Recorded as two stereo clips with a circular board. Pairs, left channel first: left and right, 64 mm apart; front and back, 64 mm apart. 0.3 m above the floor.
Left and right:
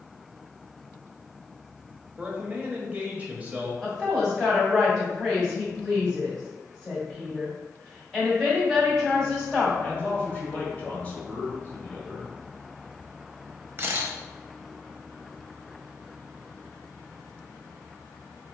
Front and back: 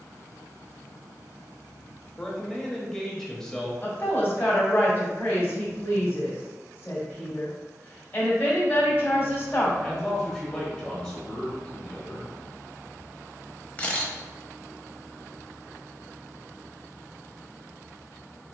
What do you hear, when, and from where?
2.2 s a man speaking: 70° right, 1.0 m
3.8 s a woman speaking: 10° right, 1.4 m
9.8 s a man speaking: 75° left, 1.6 m
13.8 s a camera shutter: 60° right, 0.7 m